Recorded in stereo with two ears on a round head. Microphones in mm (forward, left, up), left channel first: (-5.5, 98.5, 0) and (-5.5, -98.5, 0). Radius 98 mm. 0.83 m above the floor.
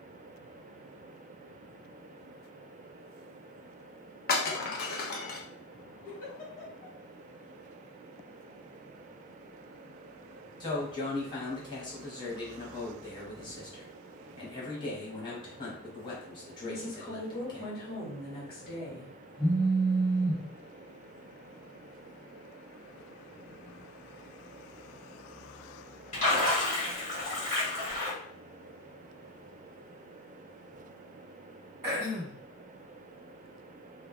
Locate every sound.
4.3 s breaking glass: 45° left (ahead or behind), 0.6 m
6.0 s a giggle: 35° left (ahead or behind), 1.1 m
10.6 s a man speaking: 20° left (ahead or behind), 1.1 m
16.6 s a woman speaking: 45° left (ahead or behind), 1.3 m
19.4 s a phone buzzing: 10° left (ahead or behind), 0.7 m
26.1 s a splash: 35° left (ahead or behind), 1.4 m
31.8 s throat clearing: 10° right (ahead or behind), 1.4 m